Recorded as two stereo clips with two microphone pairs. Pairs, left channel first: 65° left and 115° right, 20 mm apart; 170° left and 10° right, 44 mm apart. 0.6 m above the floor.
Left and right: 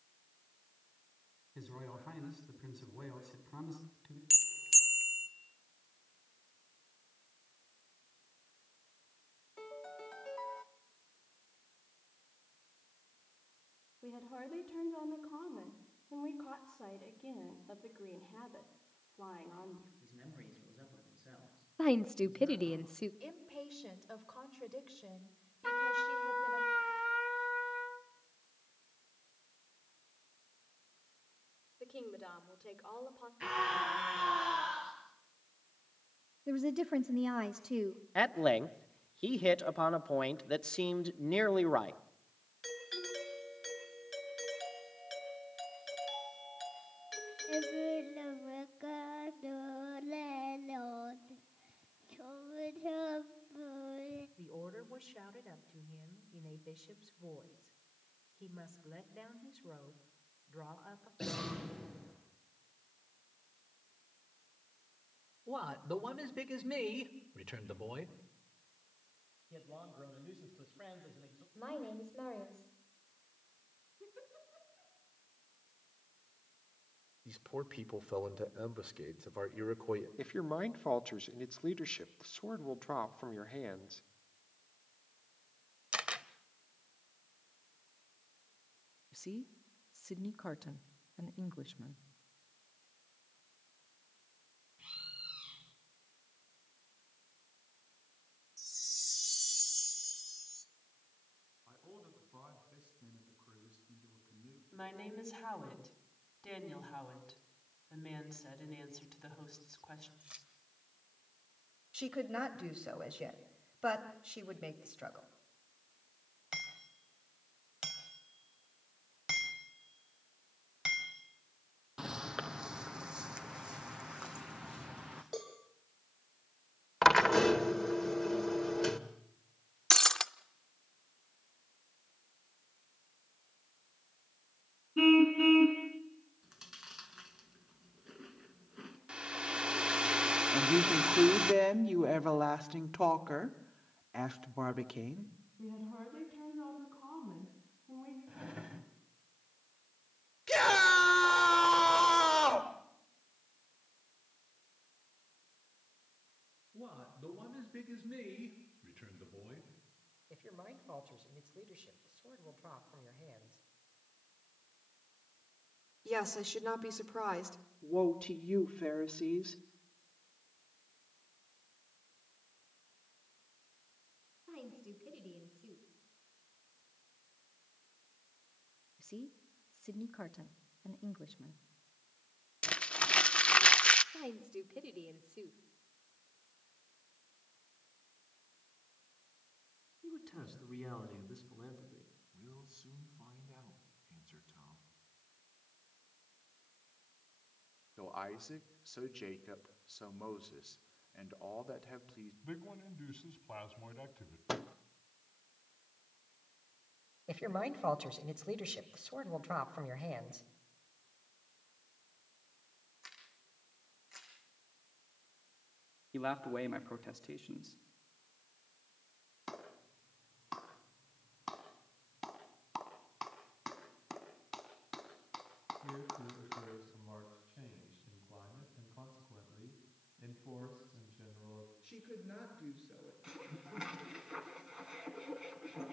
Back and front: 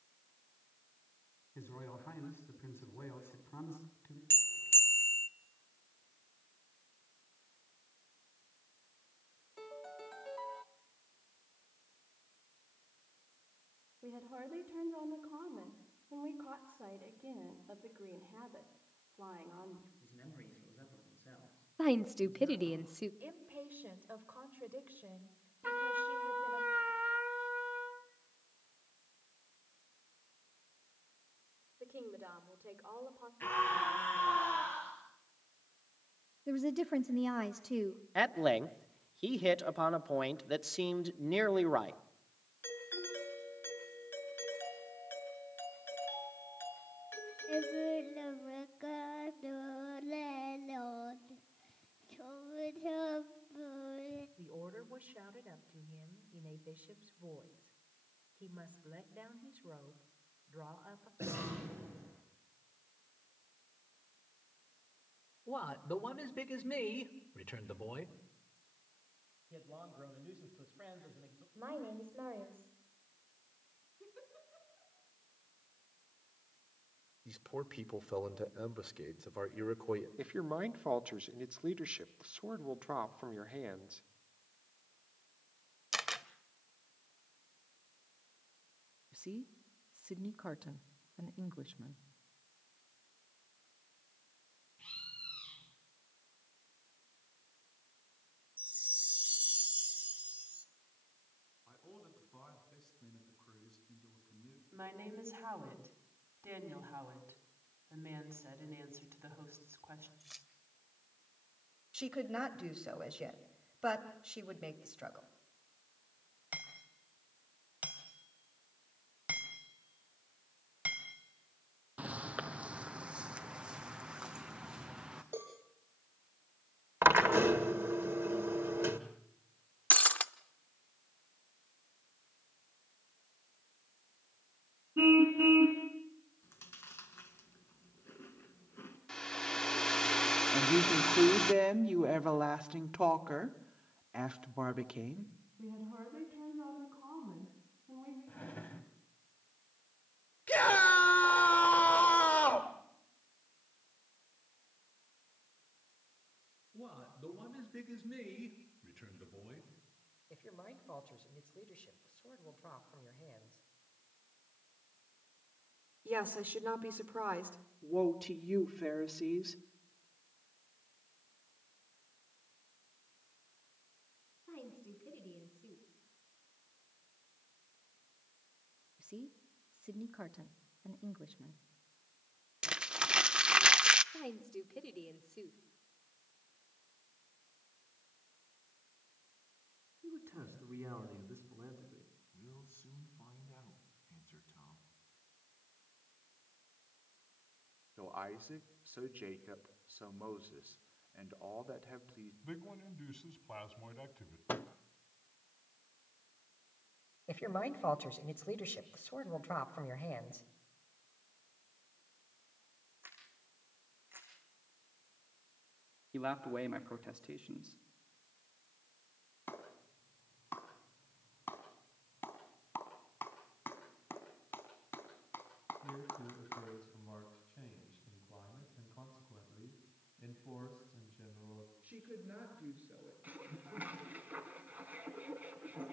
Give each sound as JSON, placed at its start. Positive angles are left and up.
{"t": 1.6, "sound": "a man speaking", "azimuth_deg": 155, "distance_m": 3.5}
{"t": 4.3, "sound": "a bell", "azimuth_deg": 165, "distance_m": 1.1}
{"t": 9.6, "sound": "a piano", "azimuth_deg": 85, "distance_m": 1.2}
{"t": 14.0, "sound": "a woman speaking", "azimuth_deg": -10, "distance_m": 2.5}
{"t": 20.0, "sound": "a man speaking", "azimuth_deg": -155, "distance_m": 9.0}
{"t": 21.8, "sound": "a woman speaking", "azimuth_deg": 80, "distance_m": 0.7}
{"t": 23.2, "sound": "a woman speaking", "azimuth_deg": -45, "distance_m": 2.5}
{"t": 25.6, "sound": "a trumpet", "azimuth_deg": -50, "distance_m": 1.5}
{"t": 31.8, "sound": "a woman speaking", "azimuth_deg": 10, "distance_m": 1.9}
{"t": 33.4, "sound": "a scream", "azimuth_deg": -155, "distance_m": 10.0}
{"t": 36.5, "sound": "a woman speaking", "azimuth_deg": -90, "distance_m": 0.7}
{"t": 38.1, "sound": "a man speaking", "azimuth_deg": 75, "distance_m": 0.7}
{"t": 42.6, "sound": "a doorbell", "azimuth_deg": 150, "distance_m": 5.0}
{"t": 47.5, "sound": "singing", "azimuth_deg": -115, "distance_m": 0.8}
{"t": 54.4, "sound": "a woman speaking", "azimuth_deg": -50, "distance_m": 2.5}
{"t": 61.2, "sound": "an explosion", "azimuth_deg": -10, "distance_m": 8.5}
{"t": 65.5, "sound": "a man speaking", "azimuth_deg": -145, "distance_m": 1.9}
{"t": 69.5, "sound": "a man speaking", "azimuth_deg": -65, "distance_m": 3.5}
{"t": 71.5, "sound": "a woman speaking", "azimuth_deg": 10, "distance_m": 2.0}
{"t": 74.0, "sound": "a giggle", "azimuth_deg": -100, "distance_m": 4.0}
{"t": 77.2, "sound": "a man speaking", "azimuth_deg": -85, "distance_m": 1.4}
{"t": 80.2, "sound": "a man speaking", "azimuth_deg": 45, "distance_m": 0.8}
{"t": 85.9, "sound": "a camera shutter", "azimuth_deg": -95, "distance_m": 0.7}
{"t": 89.1, "sound": "a woman speaking", "azimuth_deg": -10, "distance_m": 0.6}
{"t": 94.8, "sound": "a bird", "azimuth_deg": -130, "distance_m": 1.3}
{"t": 98.6, "sound": "a chime", "azimuth_deg": -30, "distance_m": 1.3}
{"t": 101.7, "sound": "a man speaking", "azimuth_deg": -115, "distance_m": 6.5}
{"t": 104.7, "sound": "a woman speaking", "azimuth_deg": -15, "distance_m": 4.0}
{"t": 110.2, "sound": "keys jangling", "azimuth_deg": -100, "distance_m": 2.0}
{"t": 111.9, "sound": "a woman speaking", "azimuth_deg": -80, "distance_m": 2.5}
{"t": 116.5, "sound": "hammering", "azimuth_deg": -60, "distance_m": 3.5}
{"t": 122.0, "sound": "footsteps", "azimuth_deg": -60, "distance_m": 1.1}
{"t": 125.3, "sound": "a cowbell", "azimuth_deg": -40, "distance_m": 5.0}
{"t": 127.0, "sound": "a drill", "azimuth_deg": -15, "distance_m": 1.5}
{"t": 129.9, "sound": "breaking glass", "azimuth_deg": 125, "distance_m": 0.5}
{"t": 135.0, "sound": "a car horn", "azimuth_deg": -20, "distance_m": 2.5}
{"t": 136.4, "sound": "chewing", "azimuth_deg": 180, "distance_m": 2.0}
{"t": 139.1, "sound": "a hair dryer", "azimuth_deg": -120, "distance_m": 0.8}
{"t": 140.5, "sound": "a woman speaking", "azimuth_deg": -65, "distance_m": 1.1}
{"t": 145.6, "sound": "a woman speaking", "azimuth_deg": -50, "distance_m": 5.0}
{"t": 148.3, "sound": "a drawer", "azimuth_deg": -145, "distance_m": 2.0}
{"t": 150.5, "sound": "a scream", "azimuth_deg": 130, "distance_m": 1.8}
{"t": 156.7, "sound": "a man speaking", "azimuth_deg": -100, "distance_m": 6.5}
{"t": 160.3, "sound": "a man speaking", "azimuth_deg": -130, "distance_m": 2.5}
{"t": 166.1, "sound": "a woman speaking", "azimuth_deg": -45, "distance_m": 1.7}
{"t": 167.8, "sound": "a woman speaking", "azimuth_deg": 85, "distance_m": 1.0}
{"t": 174.5, "sound": "a woman speaking", "azimuth_deg": -160, "distance_m": 6.0}
{"t": 179.0, "sound": "a woman speaking", "azimuth_deg": 30, "distance_m": 0.9}
{"t": 182.6, "sound": "crumpling", "azimuth_deg": 60, "distance_m": 0.5}
{"t": 184.1, "sound": "a woman speaking", "azimuth_deg": -115, "distance_m": 1.7}
{"t": 190.0, "sound": "a man speaking", "azimuth_deg": -15, "distance_m": 4.5}
{"t": 192.3, "sound": "a man speaking", "azimuth_deg": -170, "distance_m": 4.0}
{"t": 198.0, "sound": "a man speaking", "azimuth_deg": -15, "distance_m": 1.2}
{"t": 202.4, "sound": "a man speaking", "azimuth_deg": 100, "distance_m": 1.4}
{"t": 204.5, "sound": "a microwave", "azimuth_deg": 165, "distance_m": 0.5}
{"t": 207.3, "sound": "a man speaking", "azimuth_deg": -160, "distance_m": 2.5}
{"t": 213.0, "sound": "a camera shutter", "azimuth_deg": -45, "distance_m": 7.0}
{"t": 216.1, "sound": "a man speaking", "azimuth_deg": -35, "distance_m": 1.2}
{"t": 219.5, "sound": "a clap", "azimuth_deg": 145, "distance_m": 3.5}
{"t": 225.8, "sound": "a man speaking", "azimuth_deg": -125, "distance_m": 4.5}
{"t": 231.8, "sound": "a woman speaking", "azimuth_deg": -65, "distance_m": 9.5}
{"t": 233.2, "sound": "dishes clattering", "azimuth_deg": -55, "distance_m": 3.5}